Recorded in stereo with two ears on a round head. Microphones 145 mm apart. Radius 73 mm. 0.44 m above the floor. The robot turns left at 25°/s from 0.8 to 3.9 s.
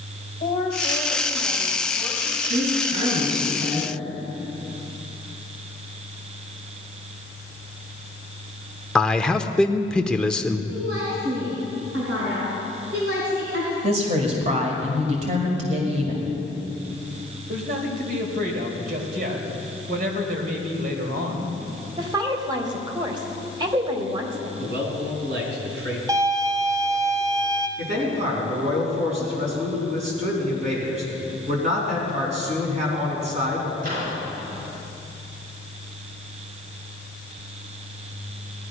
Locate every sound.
0.4 s a woman speaking: 45° left, 2.5 m; by 2.4 s 5° left, 2.5 m
2.5 s a woman speaking: 115° right, 5.5 m; by 3.9 s 150° right, 5.5 m
8.9 s a man speaking: 5° left (ahead or behind), 0.7 m
10.7 s a woman speaking: 70° right (ahead or behind), 4 m
13.8 s a woman speaking: 40° right (ahead or behind), 2 m
17.5 s a man speaking: 55° right (ahead or behind), 2.5 m
22.0 s a woman speaking: 25° right (ahead or behind), 1.8 m
24.6 s a man speaking: 70° right (ahead or behind), 4 m
26.1 s a violin: 20° right (ahead or behind), 1.1 m
27.8 s a man speaking: 45° right (ahead or behind), 5 m
33.8 s a microwave: 55° right (ahead or behind), 6.5 m